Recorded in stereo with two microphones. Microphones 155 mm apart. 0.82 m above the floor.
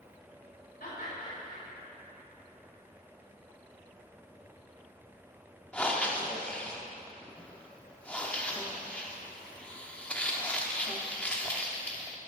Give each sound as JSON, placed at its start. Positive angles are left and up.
{"t": 0.8, "sound": "laughter", "side_deg": 75, "distance_m": 4.0}
{"t": 5.7, "sound": "breathing", "side_deg": 10, "distance_m": 0.9}